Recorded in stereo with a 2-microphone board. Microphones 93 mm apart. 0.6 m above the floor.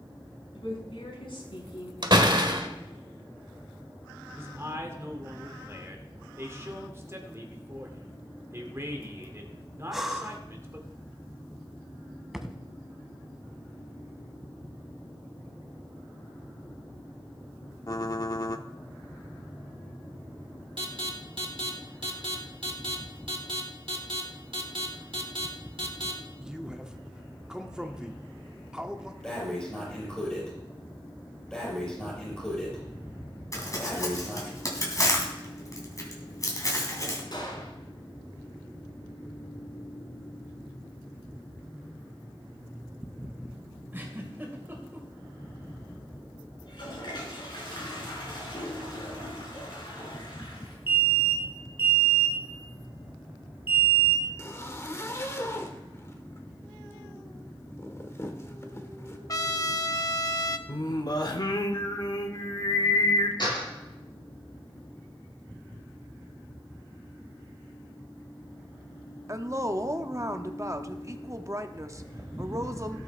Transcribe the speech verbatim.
With fear his speaking, his eyes no longer glared. They shone steadily before him. They radiated not excitement, but you have come from the power block? Batteries not included. Batteries not included. Batteries not included. And lo, all round about in equal brightness arose a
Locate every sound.
0.6 s a woman speaking: 65° left (ahead or behind), 5.5 m
2.0 s a door slam: 55° right (ahead or behind), 1.6 m
4.4 s a man speaking: 30° right (ahead or behind), 2 m
9.9 s breathing: 5° right (ahead or behind), 1.0 m
12.3 s a thud: 5° right (ahead or behind), 0.9 m
17.9 s typing on a keyboard: 40° left (ahead or behind), 0.7 m
20.8 s an alarm: 65° right (ahead or behind), 1.6 m
26.4 s a man speaking: 10° right (ahead or behind), 1.1 m
29.2 s breathing: 10° left (ahead or behind), 5.5 m
33.5 s crumpling: 40° left (ahead or behind), 3 m
37.3 s a gunshot: 50° left (ahead or behind), 2.5 m
43.9 s a giggle: 20° right (ahead or behind), 2.5 m
46.6 s a toilet flushing: 55° left (ahead or behind), 5 m
50.9 s an alarm: 25° right (ahead or behind), 2 m
54.4 s a zipper: 30° left (ahead or behind), 1.4 m
59.3 s a trumpet: 40° left (ahead or behind), 0.7 m
60.7 s singing: 50° left (ahead or behind), 1.3 m
63.4 s a door slam: 55° left (ahead or behind), 7 m
69.3 s a woman speaking: 35° right (ahead or behind), 0.8 m